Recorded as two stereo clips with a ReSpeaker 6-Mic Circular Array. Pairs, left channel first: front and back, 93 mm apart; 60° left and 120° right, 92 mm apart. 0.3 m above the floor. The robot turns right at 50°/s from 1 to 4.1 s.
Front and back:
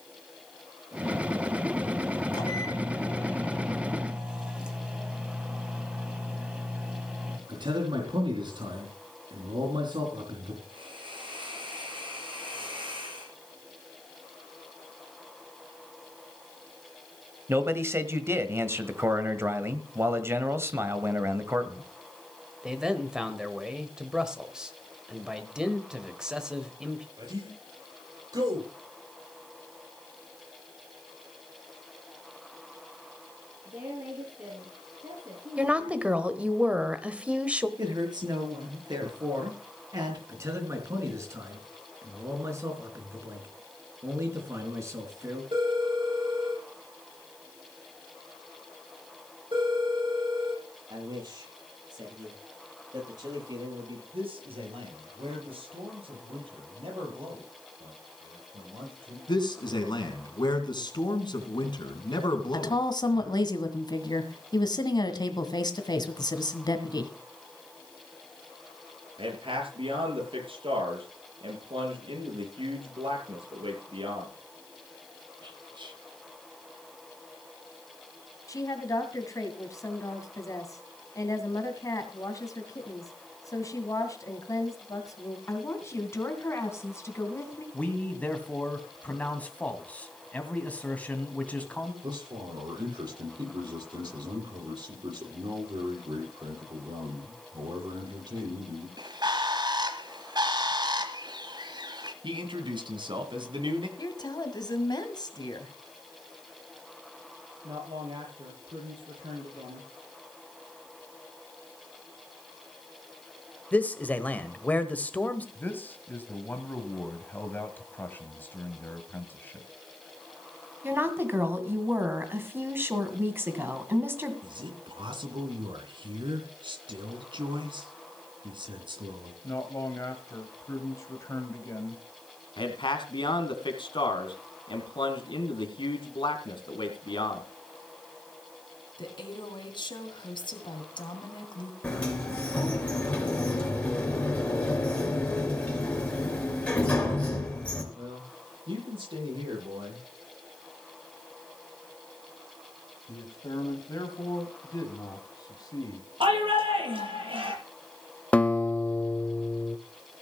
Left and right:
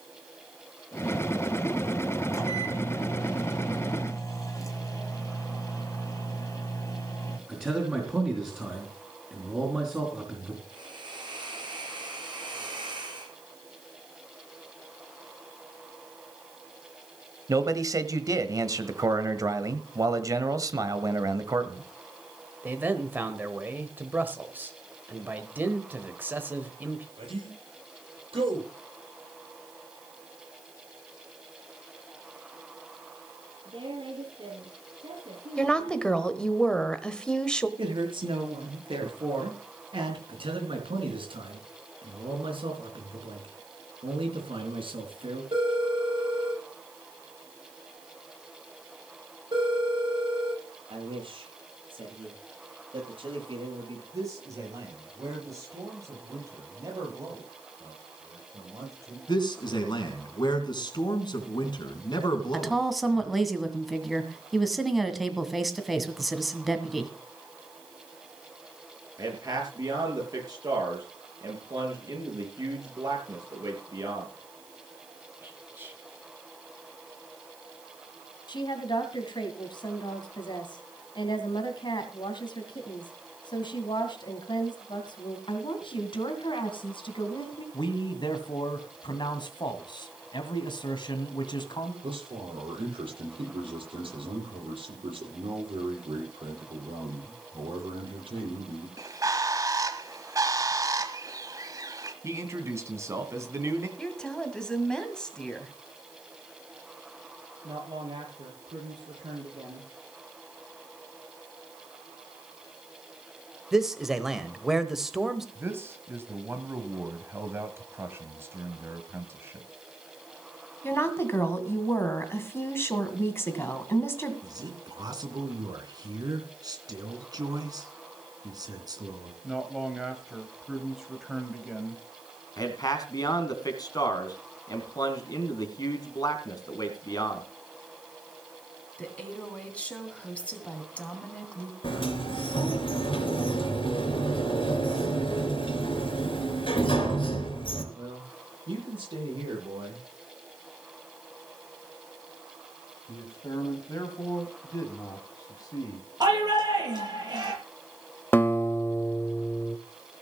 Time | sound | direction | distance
2.3 | a microwave | 15° left | 1.9 m
7.5 | a man speaking | 165° left | 3.5 m
10.7 | a hiss | 155° right | 5 m
17.5 | a man speaking | 135° right | 1.3 m
22.6 | a man speaking | 115° right | 1.1 m
27.2 | a man speaking | 135° right | 7 m
33.6 | a woman speaking | 140° right | 4 m
35.6 | a woman speaking | 125° left | 1.1 m
37.8 | a woman speaking | 145° right | 5.5 m
40.3 | a man speaking | 125° right | 4 m
45.5 | a phone ringing | 155° right | 8.5 m
50.9 | a man speaking | 140° right | 7 m
54.1 | a man speaking | 175° right | 7.5 m
59.3 | a man speaking | 30° left | 3 m
62.5 | a woman speaking | 30° right | 1.9 m
69.2 | a man speaking | 165° right | 5.5 m
75.4 | whispering | 175° left | 3 m
78.5 | a woman speaking | 45° left | 2.5 m
85.5 | a woman speaking | 55° left | 3.5 m
87.7 | a man speaking | 70° left | 2.5 m
92.0 | a man speaking | 140° right | 9 m
99.0 | a bird | 160° right | 1.2 m
102.2 | a man speaking | 175° right | 2.5 m
104.0 | a woman speaking | 20° right | 2.5 m
107.6 | a man speaking | 155° right | 8 m
113.7 | a man speaking | 45° right | 1.2 m
115.5 | a man speaking | 65° right | 1.5 m
120.8 | a woman speaking | 120° left | 2 m
124.4 | a man speaking | 160° right | 2.5 m
129.4 | a man speaking | 35° right | 1.9 m
132.6 | a man speaking | 20° left | 2 m
139.0 | a woman speaking | 15° right | 3 m
141.8 | a sliding door | 75° left | 3.5 m
147.9 | a man speaking | 155° right | 8.5 m
153.1 | a man speaking | 30° left | 2 m
156.2 | a shout | 165° right | 7 m
158.3 | a guitar | 50° left | 0.7 m